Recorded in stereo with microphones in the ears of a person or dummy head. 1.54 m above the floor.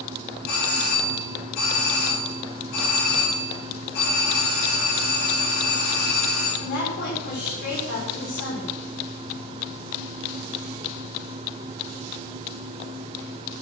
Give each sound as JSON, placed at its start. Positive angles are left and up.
{"t": 0.5, "sound": "a doorbell", "side_deg": 60, "distance_m": 8.5}
{"t": 6.6, "sound": "a woman speaking", "side_deg": 65, "distance_m": 5.5}